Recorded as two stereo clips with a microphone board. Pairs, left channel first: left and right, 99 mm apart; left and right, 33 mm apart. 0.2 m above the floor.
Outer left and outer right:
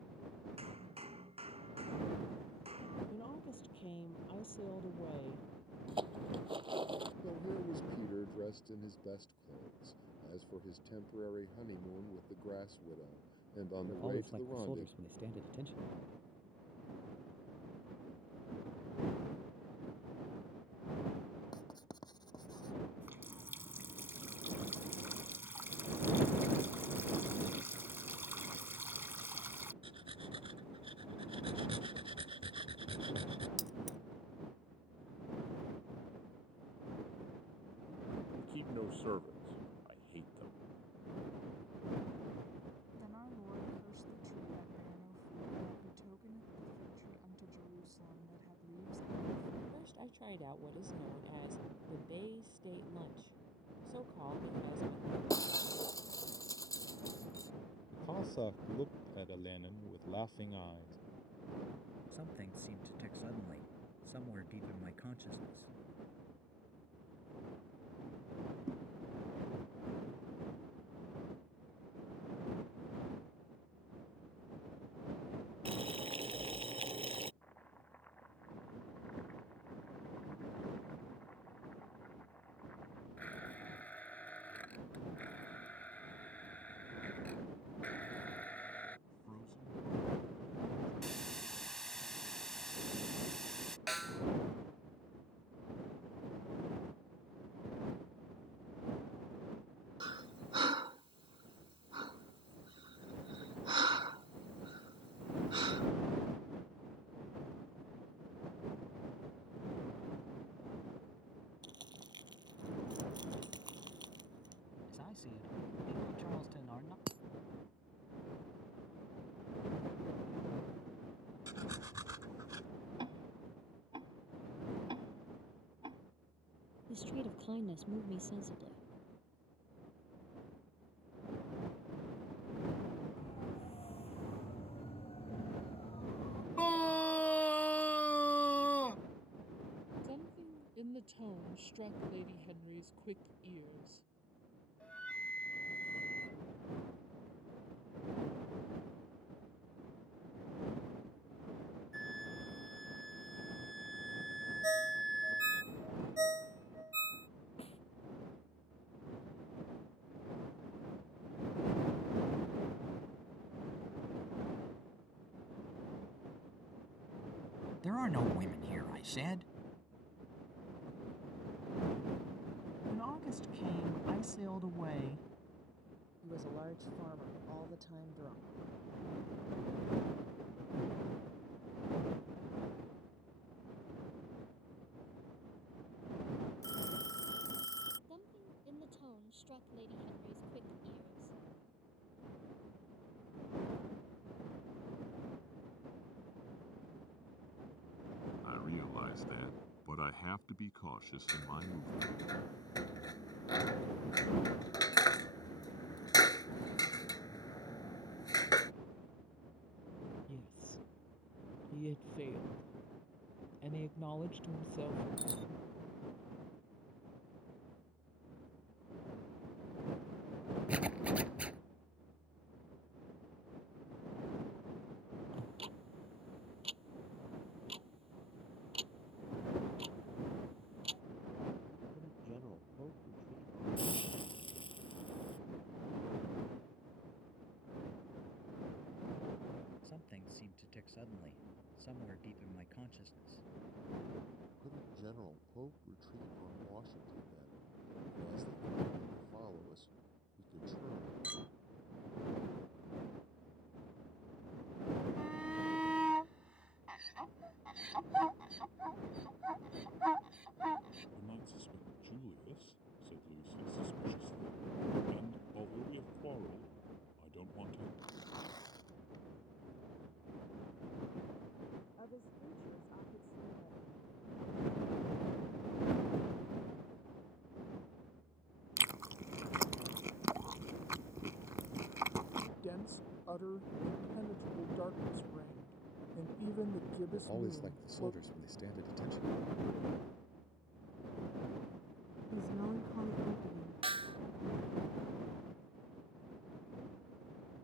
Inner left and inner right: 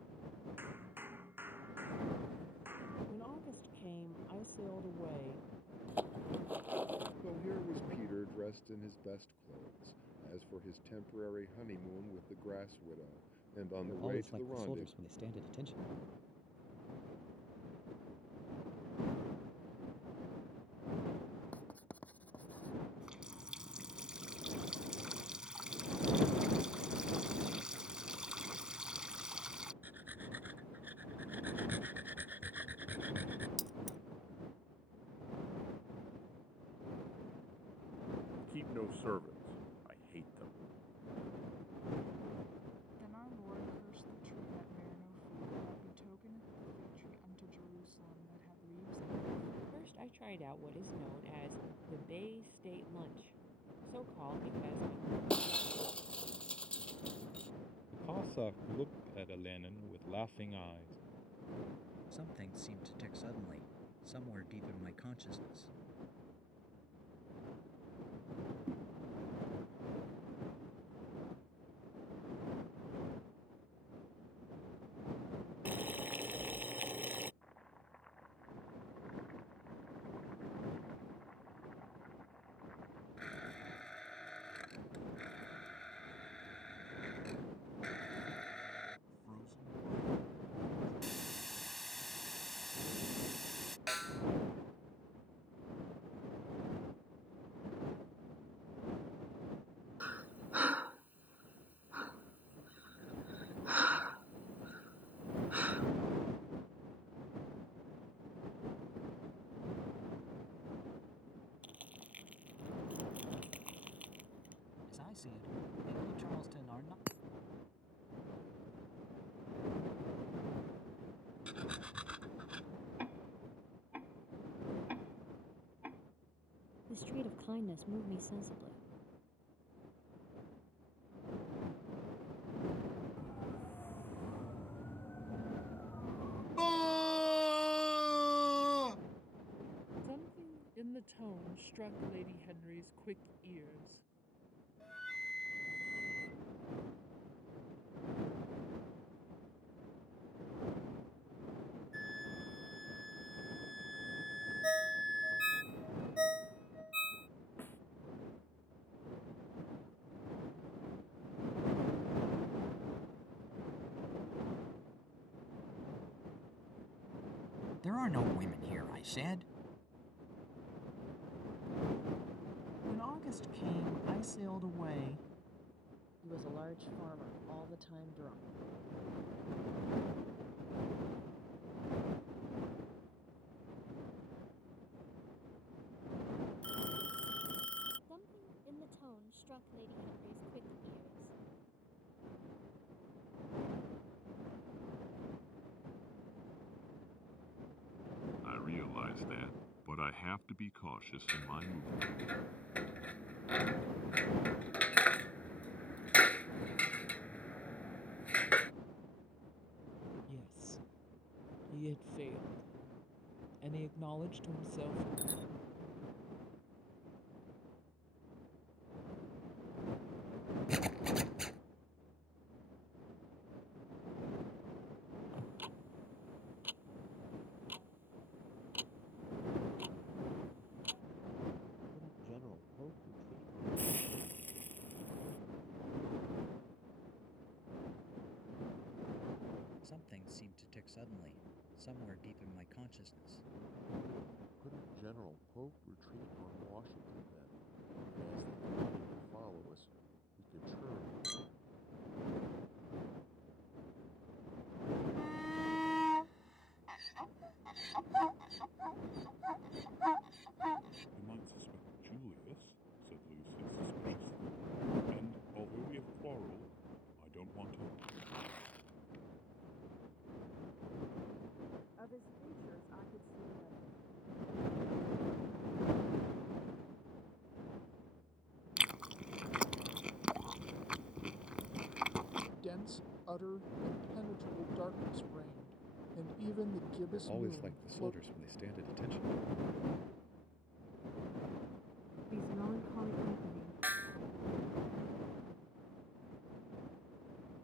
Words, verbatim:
When August came, I sailed away. So here was Peter dressed in his best clothes, as for his temporary honeymoon with the grass widow, and on They're the way to like the rendezvous. Soldiers when they stand at attention. Keep no servants. I hate them. Then our Lord cursed the tree that bare no fruit, that betokeneth the fig tree unto Jerusalem, that had leaves in it. First I tried out what is known as the Bay State Lunch, so called because Cossack looked at Olenin with laughing eyes. Something seemed to tick suddenly, somewhere deep in my consciousness. I see it. People of Charleston are not... This trait of kindness moved me sensibly. Something in the tone struck Lady Henry's quick ears. There are no women here, I said. When August came, I sailed away. He was a large farmer, all the time drunk. Something in the tone struck Lady Henry's quick ears. I realize that, but I have to be cautious in my movement. Yes, he had failed, and he acknowledged to himself. Something seemed to tick suddenly, somewhere deep in my consciousness. Couldn't General Pope retreat on Washington then? As the people would follow us, we could turn. We might suspect Julius, said Lucy suspiciously, and although we have quarreled, I don't want to... Of his features, I could see nothing. Dense, utter, impenetrable darkness reigned, and even the gibbous moon... Always like the soldiers when they stand at attention. These melancholy company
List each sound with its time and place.
0.6 s hammering: 85° right
3.1 s a woman speaking: 65° left (ahead or behind)
5.9 s dishes clattering: 60° right (ahead or behind)
7.2 s a man speaking: 50° left (ahead or behind)
13.9 s a man speaking: 20° right (ahead or behind)
21.5 s writing: 45° left (ahead or behind)
23.0 s a running tap: 25° right (ahead or behind)
29.8 s breathing: 65° right (ahead or behind)
33.6 s keys jangling: centre (ahead or behind)
38.4 s a man speaking: 65° right (ahead or behind)
43.0 s a woman speaking: 35° right (ahead or behind)
49.7 s a woman speaking: 45° right (ahead or behind)
55.3 s breaking glass: 35° left (ahead or behind)
57.9 s a man speaking: 45° left (ahead or behind)
62.1 s a man speaking: 20° right (ahead or behind)
68.7 s a thud: 40° right (ahead or behind)
75.7 s boiling: 80° right
77.4 s chopping: 15° left (ahead or behind)
83.2 s a blender: 15° left (ahead or behind)
89.1 s a man speaking: 10° left (ahead or behind)
91.0 s a hiss: 5° left (ahead or behind)
93.9 s a snare drum: centre (ahead or behind)
100.0 s breathing: 60° right (ahead or behind)
111.6 s crushing: 50° right (ahead or behind)
114.9 s a man speaking: 15° left (ahead or behind)
117.1 s breaking glass: 65° right (ahead or behind)
121.5 s breathing: 35° right (ahead or behind)
123.0 s ticking: 50° right (ahead or behind)
126.9 s a woman speaking: 70° right (ahead or behind)
133.2 s a siren: 85° left; by 136.5 s 75° left (ahead or behind)
136.6 s a scream: 15° left (ahead or behind)
140.0 s a woman speaking: 70° right (ahead or behind)
144.8 s a flute: 15° left (ahead or behind)
151.9 s a flute: centre (ahead or behind)
154.6 s a ringtone: 30° right (ahead or behind)
157.6 s a snare drum: 85° left
167.8 s a man speaking: centre (ahead or behind)
172.9 s a woman speaking: 5° right (ahead or behind)
176.2 s a woman speaking: 35° right (ahead or behind)
186.6 s a phone ringing: 35° left (ahead or behind)
188.1 s a woman speaking: 75° right (ahead or behind)
198.4 s a man speaking: 45° left (ahead or behind)
201.3 s scissors: 40° left (ahead or behind)
210.3 s a woman speaking: 10° left (ahead or behind)
215.2 s a bicycle bell: 55° right (ahead or behind)
220.7 s a zipper: 15° right (ahead or behind)
225.3 s ticking: 80° right
231.9 s a man speaking: 10° right (ahead or behind)
233.8 s a hiss: 65° left (ahead or behind)
239.8 s a man speaking: 15° left (ahead or behind)
244.6 s a man speaking: 50° right (ahead or behind)
251.2 s a clink: 15° right (ahead or behind)
255.2 s a shout: 10° right (ahead or behind)
261.2 s a man speaking: 70° left (ahead or behind)
268.0 s tearing paper: 40° left (ahead or behind)
272.0 s a woman speaking: 65° left (ahead or behind)
278.8 s chewing: 30° right (ahead or behind)
282.6 s a woman speaking: 25° left (ahead or behind)
287.1 s a man speaking: 40° left (ahead or behind)
292.3 s a woman speaking: 40° right (ahead or behind)
293.8 s a snare drum: 70° right (ahead or behind)